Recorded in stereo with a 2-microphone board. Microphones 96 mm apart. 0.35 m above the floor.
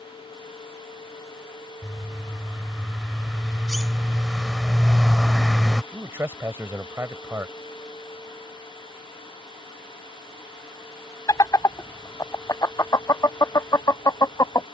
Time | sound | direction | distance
1.8 | a bird | centre (ahead or behind) | ?
5.9 | a man speaking | 25° right (ahead or behind) | ?
11.3 | laughter | 40° left (ahead or behind) | ?